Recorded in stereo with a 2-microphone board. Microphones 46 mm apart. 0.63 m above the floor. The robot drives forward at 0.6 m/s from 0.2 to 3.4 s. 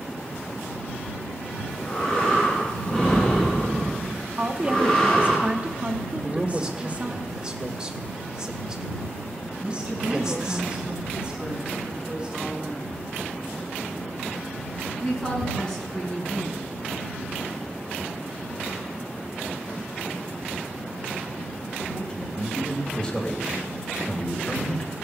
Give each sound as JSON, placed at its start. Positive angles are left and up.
{"t": 1.6, "sound": "breathing", "side_deg": 20, "distance_m": 6.5}
{"t": 4.4, "sound": "a woman speaking", "side_deg": -30, "distance_m": 0.9}
{"t": 6.2, "sound": "a man speaking", "side_deg": -15, "distance_m": 2.0}
{"t": 9.6, "sound": "a woman speaking", "side_deg": -15, "distance_m": 4.5}
{"t": 15.0, "sound": "a woman speaking", "side_deg": 15, "distance_m": 5.5}
{"t": 21.9, "sound": "a man speaking", "side_deg": 25, "distance_m": 3.0}